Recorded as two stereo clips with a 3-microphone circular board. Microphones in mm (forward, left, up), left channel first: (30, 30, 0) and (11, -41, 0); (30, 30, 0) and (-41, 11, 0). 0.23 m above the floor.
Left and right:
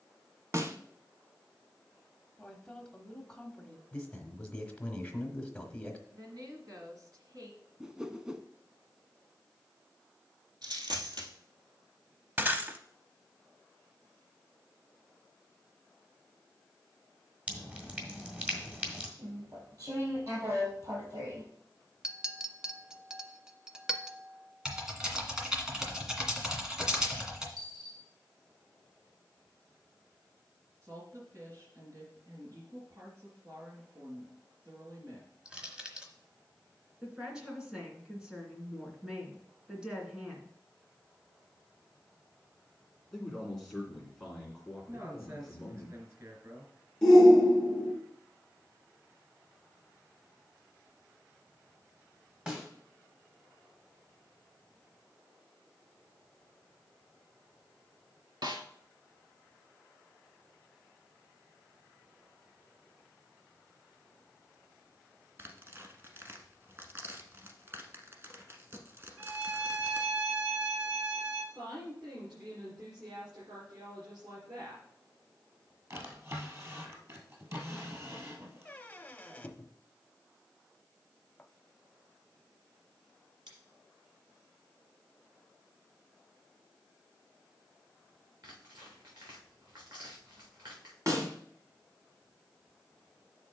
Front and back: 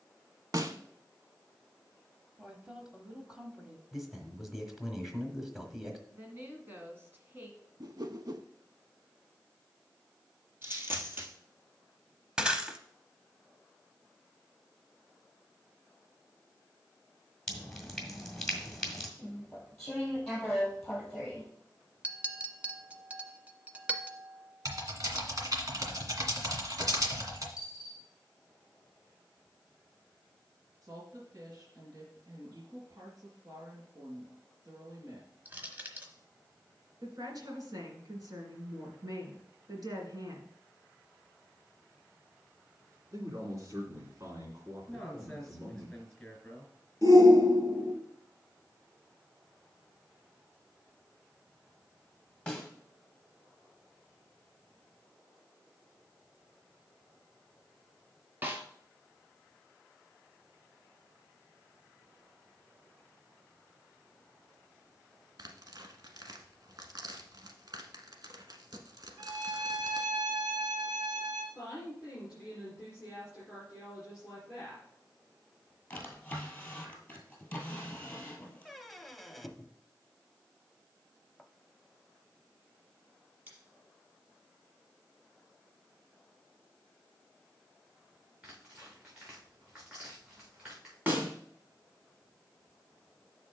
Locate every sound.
0.5 s a snare drum: 145° right, 0.6 m
2.4 s a woman speaking: 145° left, 1.0 m
3.9 s a man speaking: 115° left, 1.3 m
6.1 s a woman speaking: 110° right, 1.7 m
7.8 s a whoosh: 175° left, 0.5 m
10.6 s a dropped coin: 105° right, 1.6 m
12.4 s breaking glass: 100° right, 0.6 m
17.5 s dripping: 65° right, 1.7 m
19.2 s chewing: 70° right, 2.5 m
22.0 s a clink: 170° right, 0.6 m
24.6 s typing on a keyboard: 175° left, 1.8 m
27.6 s a dropped coin: 85° right, 4 m
30.8 s a woman speaking: 135° right, 2.5 m
35.5 s crushing: 165° right, 1.1 m
37.0 s a woman speaking: straight behind, 2.5 m
43.1 s a man speaking: 160° left, 2.5 m
44.9 s a man speaking: 70° right, 3 m
47.0 s a shout: 160° left, 3 m
52.5 s a snare drum: 45° right, 1.5 m
58.4 s a snare drum: 105° right, 1.0 m
65.4 s tearing paper: 160° right, 1.1 m
69.2 s a violin: 175° right, 2.5 m
71.5 s a woman speaking: 95° right, 3 m
75.9 s a drawer: 55° right, 1.6 m
78.7 s a squeak: 105° left, 0.5 m
83.5 s scissors: 95° right, 5 m
88.4 s tearing paper: 85° right, 3.5 m
91.1 s a snare drum: 110° right, 1.9 m